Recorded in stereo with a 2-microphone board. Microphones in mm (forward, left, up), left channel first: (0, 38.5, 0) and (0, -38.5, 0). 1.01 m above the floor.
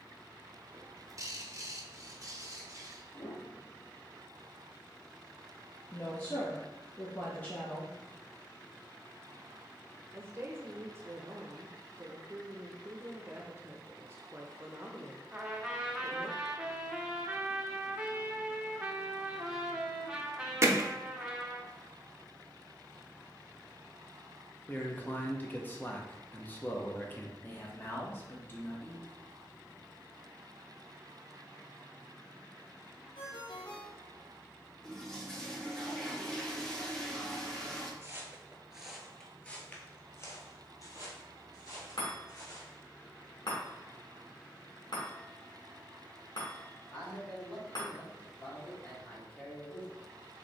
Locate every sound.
0.7 s a bird: 45° right (ahead or behind), 0.6 m
3.1 s a piano: 60° left (ahead or behind), 1.8 m
5.9 s a woman speaking: 20° left (ahead or behind), 0.8 m
10.1 s a woman speaking: 30° right (ahead or behind), 0.6 m
15.3 s a trumpet: 10° right (ahead or behind), 0.7 m
20.6 s hammering: 40° right (ahead or behind), 0.6 m
24.7 s a man speaking: 25° left (ahead or behind), 0.8 m
27.4 s a man speaking: 30° left (ahead or behind), 1.1 m
33.1 s a ringtone: 80° left, 1.0 m
34.8 s a toilet flushing: 5° left (ahead or behind), 0.9 m
38.0 s footsteps: 30° right (ahead or behind), 1.1 m; by 42.8 s 55° left (ahead or behind), 2.5 m
42.0 s a chime: 80° left, 1.9 m
46.9 s a man speaking: 20° left (ahead or behind), 2.0 m